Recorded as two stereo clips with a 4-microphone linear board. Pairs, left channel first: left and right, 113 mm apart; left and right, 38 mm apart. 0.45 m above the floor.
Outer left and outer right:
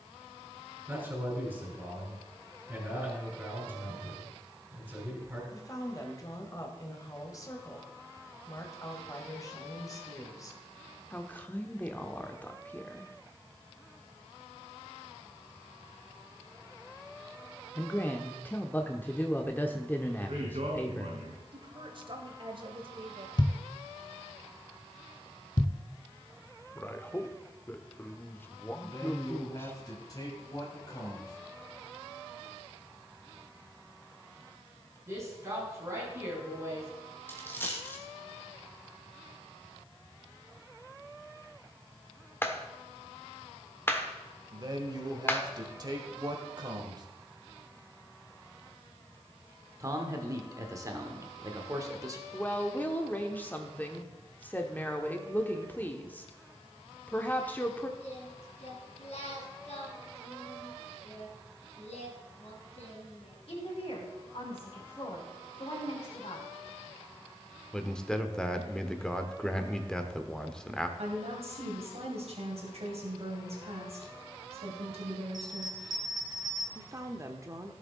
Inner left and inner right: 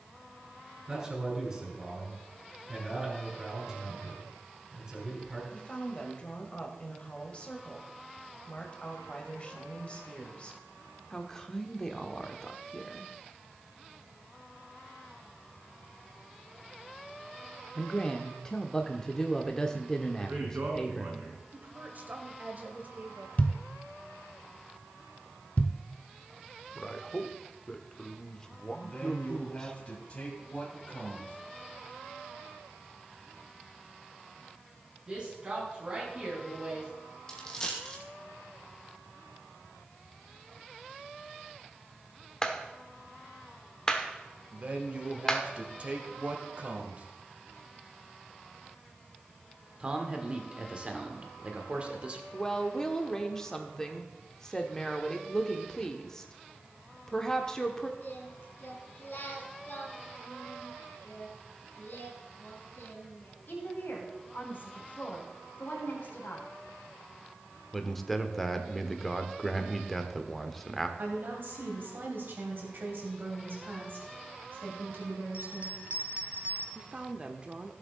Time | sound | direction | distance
0.9 | a man speaking | 15° right (ahead or behind) | 5 m
5.5 | a woman speaking | 30° left (ahead or behind) | 2.0 m
11.1 | a woman speaking | 15° left (ahead or behind) | 0.8 m
17.8 | a man speaking | 15° left (ahead or behind) | 0.7 m
20.2 | a man speaking | 70° right (ahead or behind) | 4.5 m
21.5 | a woman speaking | 45° right (ahead or behind) | 1.6 m
23.4 | a thud | 40° left (ahead or behind) | 0.5 m
26.8 | a man speaking | 20° left (ahead or behind) | 0.8 m
28.8 | a man speaking | 35° left (ahead or behind) | 2.5 m
35.1 | a woman speaking | 25° right (ahead or behind) | 4.5 m
37.3 | a dropped coin | 15° left (ahead or behind) | 1.9 m
42.4 | a clap | 20° left (ahead or behind) | 1.2 m
44.5 | a man speaking | 40° right (ahead or behind) | 1.4 m
49.8 | a man speaking | 30° right (ahead or behind) | 1.5 m
52.3 | a woman speaking | 15° left (ahead or behind) | 1.1 m
58.0 | singing | 70° left (ahead or behind) | 3 m
63.5 | a woman speaking | 55° left (ahead or behind) | 4.5 m
67.7 | a man speaking | 5° left (ahead or behind) | 0.9 m
71.0 | a woman speaking | 65° right (ahead or behind) | 3 m
75.3 | a bell | 40° right (ahead or behind) | 2 m
76.8 | a woman speaking | 30° right (ahead or behind) | 0.8 m